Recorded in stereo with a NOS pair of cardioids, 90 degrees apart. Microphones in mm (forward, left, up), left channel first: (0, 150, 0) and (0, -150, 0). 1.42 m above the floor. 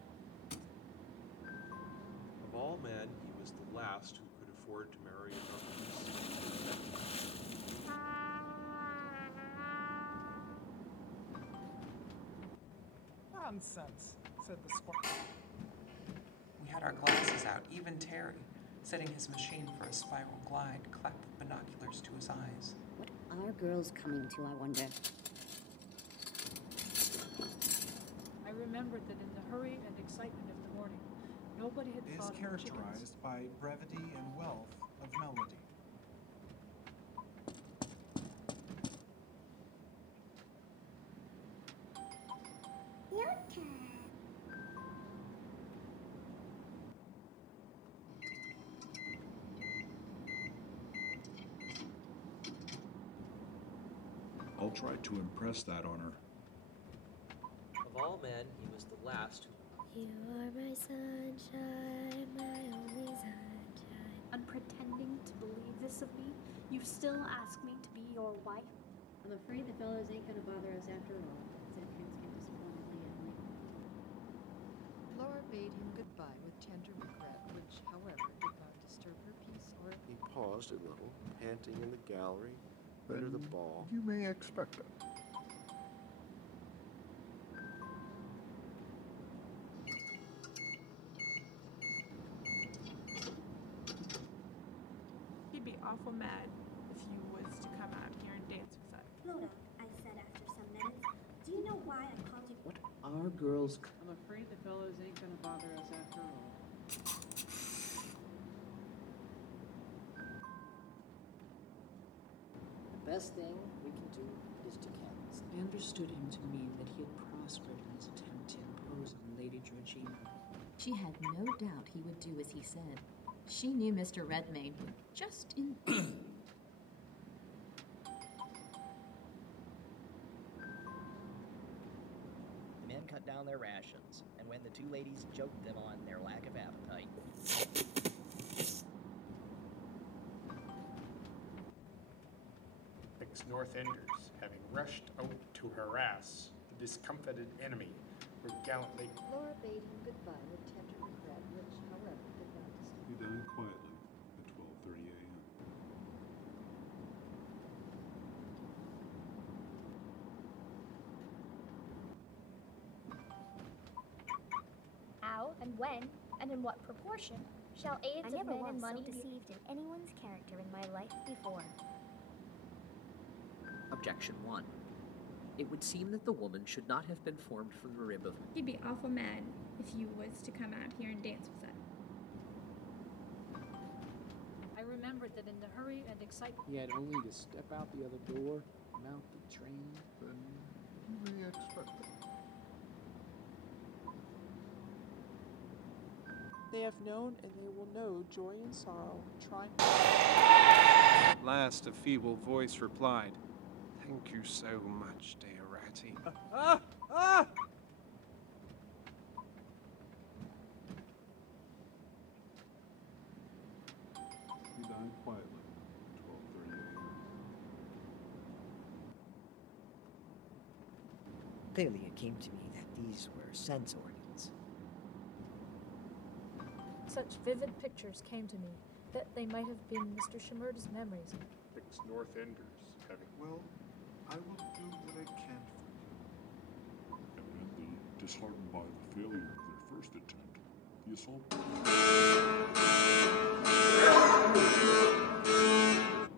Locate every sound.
0.5 s a thud: 35° left, 3 m
2.4 s a man speaking: 50° left, 3 m
5.3 s breathing: 20° left, 0.8 m
7.9 s a trumpet: 55° left, 1.4 m
13.3 s a woman speaking: 5° left, 1.2 m
15.0 s a door slam: 30° left, 1.2 m
16.6 s a woman speaking: 45° left, 4.5 m
23.0 s a woman speaking: 30° left, 1.1 m
24.7 s cutlery clinking: 50° left, 2.5 m
28.4 s a woman speaking: 65° left, 4 m
32.1 s a man speaking: 30° left, 2.5 m
37.5 s knocking: 15° left, 0.7 m
43.1 s a child speaking: 30° right, 0.6 m
48.1 s a microwave: 35° left, 3.5 m
54.5 s a man speaking: 35° left, 3 m
57.8 s a man speaking: 50° left, 4.5 m
59.7 s singing: 45° left, 1.1 m
64.3 s a woman speaking: 55° left, 3 m
69.2 s a woman speaking: 35° left, 4 m
75.1 s a woman speaking: 60° left, 1.0 m
80.1 s a man speaking: 55° right, 0.7 m
83.1 s a man speaking: 10° left, 0.5 m
89.7 s a microwave: 50° left, 4 m
95.5 s a woman speaking: 50° left, 1.4 m
99.2 s a woman speaking: 40° left, 4.5 m
102.7 s a woman speaking: 50° left, 2 m
104.0 s a woman speaking: 50° left, 2 m
106.9 s a camera shutter: 25° left, 2 m
112.9 s a man speaking: 60° left, 4 m
115.5 s a woman speaking: 40° left, 4 m
120.8 s a woman speaking: 30° left, 2.5 m
125.9 s throat clearing: 15° left, 0.9 m
132.8 s a man speaking: 40° right, 0.9 m
137.2 s tape being pulled: 20° right, 0.8 m
143.2 s a man speaking: 45° left, 4 m
149.2 s a woman speaking: 50° left, 3 m
153.1 s a man speaking: 35° left, 3 m
165.2 s a woman speaking: 15° left, 1.4 m
168.2 s a woman speaking: 10° right, 1.0 m
173.9 s a man speaking: 50° left, 1.2 m
178.6 s a woman speaking: 35° left, 3.5 m
184.8 s a woman speaking: 50° left, 2 m
186.7 s a man speaking: 15° right, 0.6 m
190.2 s a man speaking: 55° left, 1.3 m
196.7 s a woman speaking: 15° left, 0.9 m
199.8 s a shout: 70° right, 0.8 m
201.3 s a man speaking: 65° right, 0.5 m
206.3 s a scream: 60° left, 0.5 m
214.8 s a man speaking: 65° left, 1.8 m
221.8 s a man speaking: 70° left, 0.8 m
227.1 s a woman speaking: 10° left, 1.1 m
231.8 s a man speaking: 70° left, 3 m
233.4 s a man speaking: 70° left, 4 m
237.4 s a man speaking: 30° left, 2.5 m
241.5 s an alarm: 60° left, 1.4 m